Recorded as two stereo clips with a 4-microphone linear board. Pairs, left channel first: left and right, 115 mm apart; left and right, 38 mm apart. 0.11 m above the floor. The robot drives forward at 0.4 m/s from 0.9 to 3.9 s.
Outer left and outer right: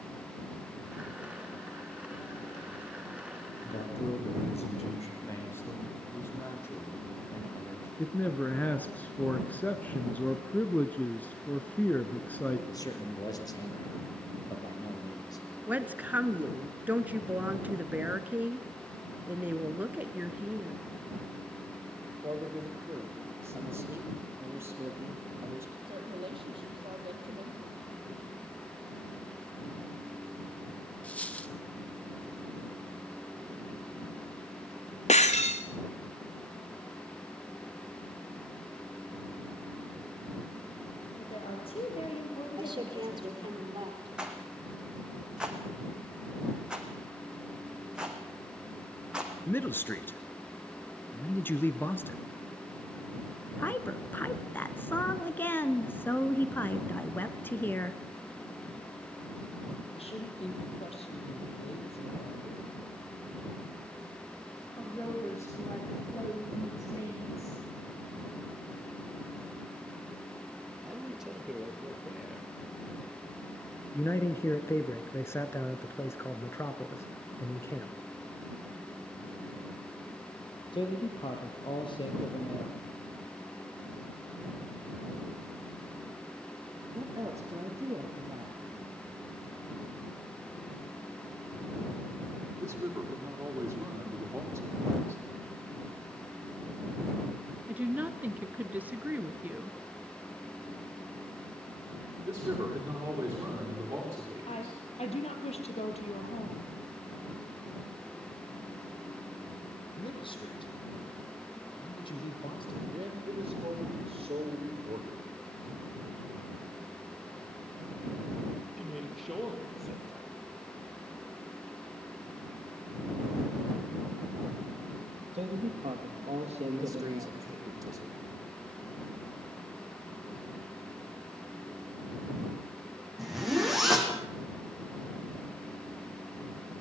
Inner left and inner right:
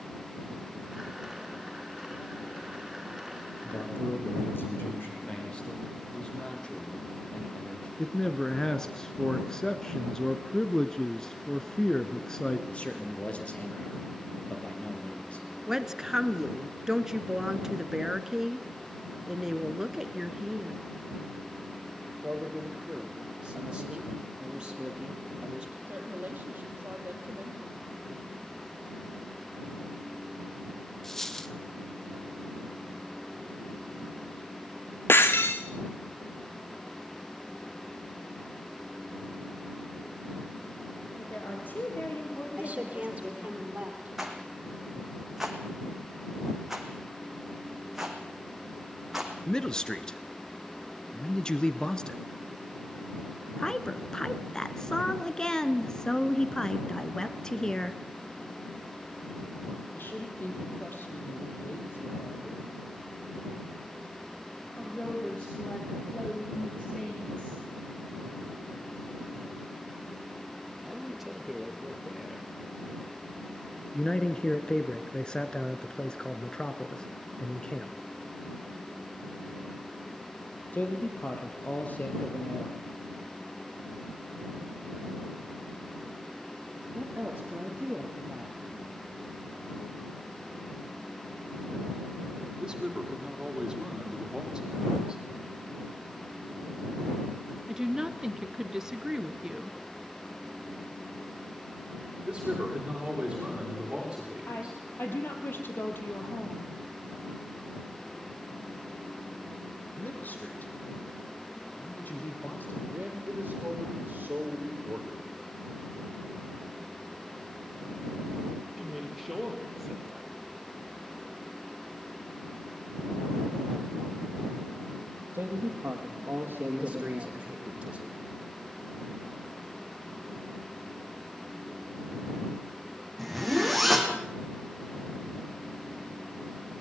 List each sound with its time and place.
3.6 s a man speaking: 65° left (ahead or behind), 5.5 m
5.2 s a man speaking: 20° left (ahead or behind), 4 m
8.0 s a man speaking: 15° left (ahead or behind), 1.1 m
12.7 s a man speaking: 35° left (ahead or behind), 3 m
15.7 s a woman speaking: 15° right (ahead or behind), 1.2 m
22.2 s a man speaking: 20° right (ahead or behind), 3.5 m
25.9 s a woman speaking: 50° right (ahead or behind), 3.5 m
31.0 s a dropped coin: 10° left (ahead or behind), 0.9 m
35.1 s breaking glass: 80° left, 1.5 m
41.2 s a woman speaking: 55° left (ahead or behind), 3 m
42.5 s a woman speaking: 35° right (ahead or behind), 3.5 m
44.2 s a rattle: 5° right (ahead or behind), 3 m
49.5 s a man speaking: 20° left (ahead or behind), 1.1 m
53.6 s a woman speaking: 20° left (ahead or behind), 1.1 m
59.9 s a woman speaking: 60° left (ahead or behind), 4 m
64.8 s a woman speaking: 30° left (ahead or behind), 7 m
70.8 s a man speaking: 5° right (ahead or behind), 2 m
73.9 s a man speaking: 25° left (ahead or behind), 1.1 m
80.7 s a man speaking: 45° left (ahead or behind), 2.5 m
87.0 s a woman speaking: 25° right (ahead or behind), 3 m
92.6 s a man speaking: 25° right (ahead or behind), 4 m
97.7 s a woman speaking: 15° right (ahead or behind), 1.4 m
102.2 s a man speaking: 20° right (ahead or behind), 10 m
104.5 s a woman speaking: 65° left (ahead or behind), 3.5 m
110.0 s a man speaking: 50° left (ahead or behind), 4 m
112.9 s a man speaking: 45° right (ahead or behind), 4 m
118.8 s a woman speaking: centre (ahead or behind), 3.5 m
125.3 s a man speaking: 60° right (ahead or behind), 2.5 m
126.7 s a man speaking: 30° right (ahead or behind), 4.5 m
133.2 s a zipper: centre (ahead or behind), 3 m